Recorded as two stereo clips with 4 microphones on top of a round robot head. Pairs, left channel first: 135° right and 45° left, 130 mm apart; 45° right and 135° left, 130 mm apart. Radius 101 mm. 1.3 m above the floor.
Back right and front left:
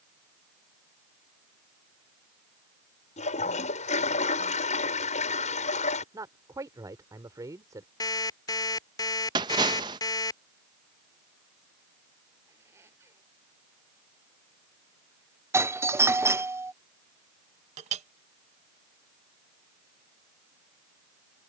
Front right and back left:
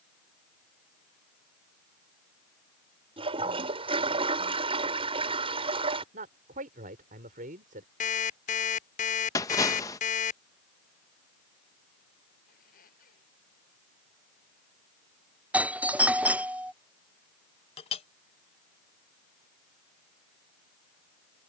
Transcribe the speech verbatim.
Not quite right, I'm afraid, said...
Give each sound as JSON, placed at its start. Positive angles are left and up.
{"t": 3.2, "sound": "a toilet flushing", "azimuth_deg": -175}
{"t": 6.1, "sound": "a man speaking", "azimuth_deg": 110}
{"t": 8.0, "sound": "an alarm clock", "azimuth_deg": -75}
{"t": 9.3, "sound": "a splash", "azimuth_deg": 5}
{"t": 12.5, "sound": "a squeak", "azimuth_deg": -30}
{"t": 15.5, "sound": "a doorbell", "azimuth_deg": 75}
{"t": 17.8, "sound": "a clink", "azimuth_deg": 5}